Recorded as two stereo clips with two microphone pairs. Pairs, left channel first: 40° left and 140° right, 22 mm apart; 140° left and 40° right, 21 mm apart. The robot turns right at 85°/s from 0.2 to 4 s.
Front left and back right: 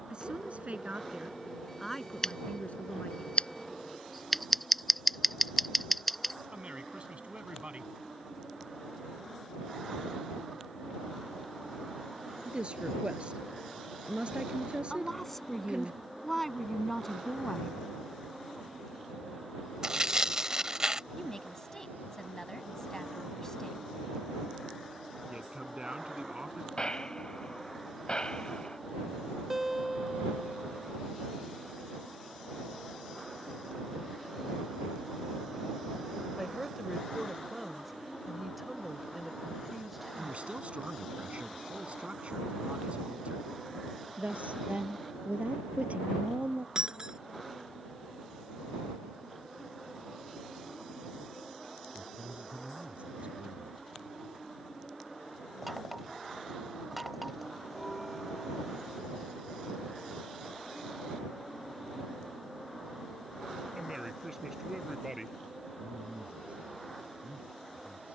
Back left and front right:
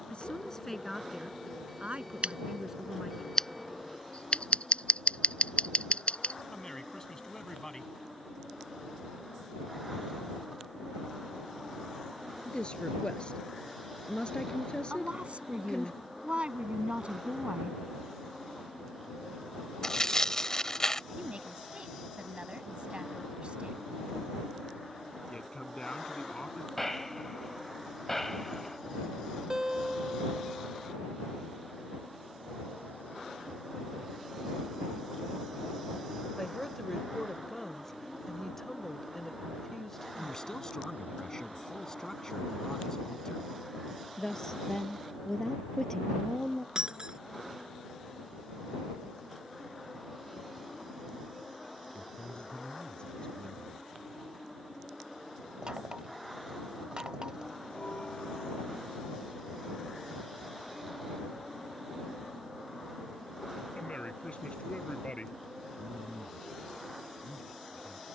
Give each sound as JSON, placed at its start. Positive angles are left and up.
{"t": 0.1, "sound": "a woman speaking", "azimuth_deg": 175}
{"t": 2.2, "sound": "scissors", "azimuth_deg": -20}
{"t": 6.5, "sound": "a man speaking", "azimuth_deg": -160}
{"t": 12.4, "sound": "a woman speaking", "azimuth_deg": -175}
{"t": 14.9, "sound": "a woman speaking", "azimuth_deg": -40}
{"t": 19.8, "sound": "tearing paper", "azimuth_deg": 180}
{"t": 21.1, "sound": "a woman speaking", "azimuth_deg": -20}
{"t": 25.3, "sound": "a man speaking", "azimuth_deg": 180}
{"t": 26.8, "sound": "a gunshot", "azimuth_deg": 70}
{"t": 29.5, "sound": "a guitar", "azimuth_deg": -75}
{"t": 36.4, "sound": "a woman speaking", "azimuth_deg": 150}
{"t": 40.2, "sound": "a man speaking", "azimuth_deg": -155}
{"t": 44.2, "sound": "a woman speaking", "azimuth_deg": -155}
{"t": 46.8, "sound": "breaking glass", "azimuth_deg": -85}
{"t": 51.9, "sound": "a man speaking", "azimuth_deg": -175}
{"t": 55.6, "sound": "knocking", "azimuth_deg": -55}
{"t": 57.7, "sound": "a bell", "azimuth_deg": 130}
{"t": 63.8, "sound": "a man speaking", "azimuth_deg": 150}
{"t": 65.8, "sound": "a man speaking", "azimuth_deg": -120}